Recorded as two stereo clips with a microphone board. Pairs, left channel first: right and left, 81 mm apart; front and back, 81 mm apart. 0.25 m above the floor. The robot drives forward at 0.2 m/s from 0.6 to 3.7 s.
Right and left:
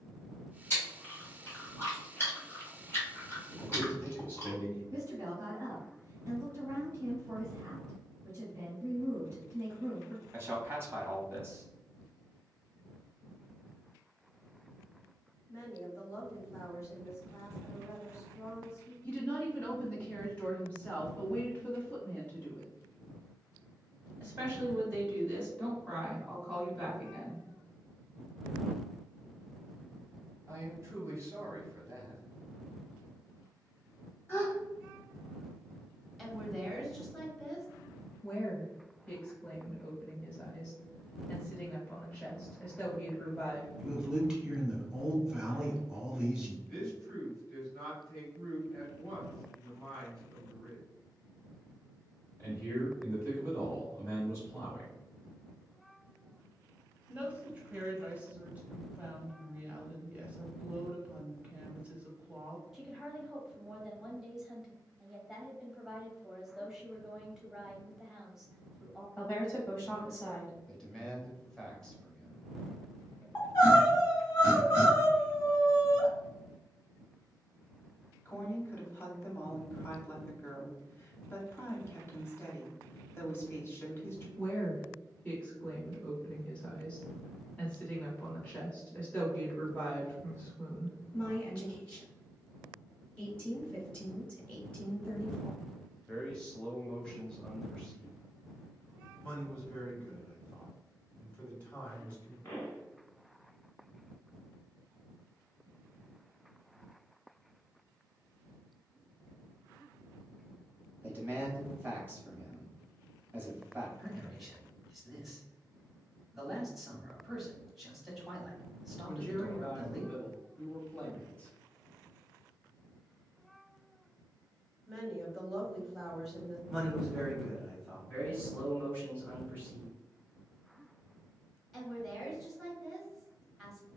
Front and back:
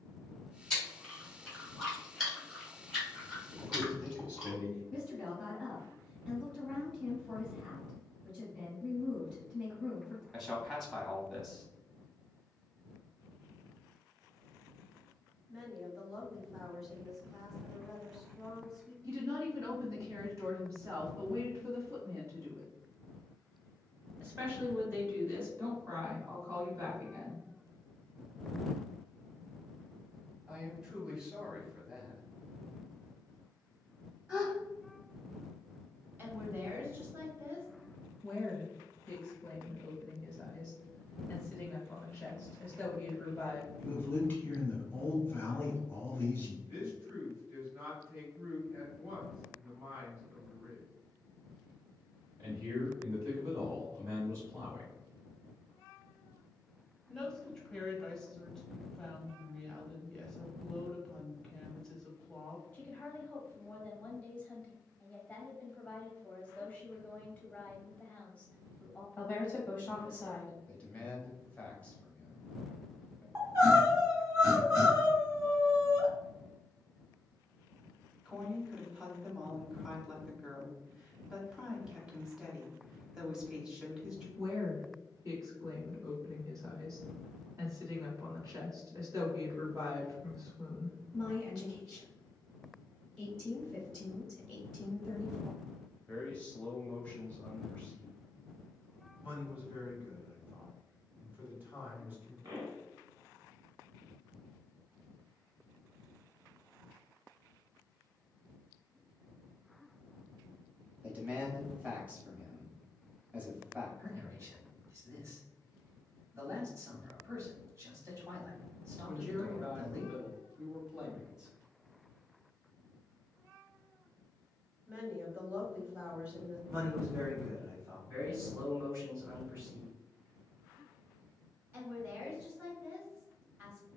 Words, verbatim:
Good greetings, Jenny. Mister Bell got up and looked around him for his hat, which had been removed to make room for... I shall pacify all of this. Many of the lovely flowers in this class have a rather strong sweet... He did not even open the carriage door himself, but waited for the footman to do it. Especially when they do this, don't cry. I'll call you back again. I am truly sorry for that. And were theirs just like this? Where? He exclaimed, opening his eyes and sitting up on a chest as though he had revived. You have lived here in the old valley all these years. This truth does not take root at once in the minds of the rich. And here, in the thick of it all, a man was plowing. No such paradises are to be found in reality as upload upon canvases of cloth. She could hardly hope for more than one day's hunting, and yet that had been provided for as though she were going to ride with the hounds. All... Albert took Beauchamp aside. They demanded facts from him. Corney could have hugged them all and cried like a girl, but pride kept him steady, though his face showed his... Where? He exclaimed, opening his eyes and sitting up on a chest as though he had revived from a swoon. My education, eighteen fifteen to eighteen thirty-four. Very slow motions unperceived. One was very good, I thought, and for the time was complete. They demanded facts from him, as if fact. Her narration is this. The last summer, a person, just at twilight, stopped at the door of the Bill. We were playmates. Many of the lovely flowers in the... Money was very good, I thought. Very slow motions unperceived. And were theirs just like this? Asked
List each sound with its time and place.
0.7 s chewing: 75° right, 1.6 m; by 4.5 s 115° right, 1.7 m
3.6 s a man speaking: 130° right, 1.9 m
4.9 s a woman speaking: 100° left, 1.6 m
10.3 s a man speaking: 100° left, 1.1 m
15.5 s a woman speaking: 100° right, 1.4 m
19.0 s a woman speaking: 155° right, 1.4 m
24.2 s a woman speaking: 140° left, 1.4 m
25.6 s a woman speaking: 175° left, 1.8 m
30.5 s a man speaking: 105° left, 1.7 m
34.3 s a gasp: 120° right, 1.1 m
36.2 s a woman speaking: straight behind, 1.0 m
38.2 s a woman speaking: 65° right, 1.1 m
43.8 s a man speaking: 20° left, 1.0 m
46.7 s a man speaking: 165° right, 1.5 m
52.4 s a man speaking: 145° right, 1.6 m
57.1 s a woman speaking: 70° left, 0.9 m
62.7 s a woman speaking: 20° left, 0.9 m
69.2 s a woman speaking: 50° right, 1.3 m
70.7 s a man speaking: 25° right, 0.9 m
73.3 s crying: 135° right, 1.8 m
78.2 s a woman speaking: 110° right, 1.1 m
84.4 s a woman speaking: 160° right, 1.7 m
91.1 s a woman speaking: 55° right, 1.0 m
96.1 s a man speaking: 35° right, 0.9 m
99.2 s a man speaking: 145° right, 1.3 m
102.4 s a pop: 145° right, 1.4 m
111.0 s a man speaking: 130° left, 1.2 m
114.0 s a man speaking: 175° left, 1.3 m
119.0 s a man speaking: 120° right, 0.9 m
124.9 s a woman speaking: 170° left, 0.9 m
126.7 s a man speaking: 165° left, 1.1 m
128.1 s a man speaking: 145° right, 1.9 m
131.7 s a woman speaking: straight behind, 1.4 m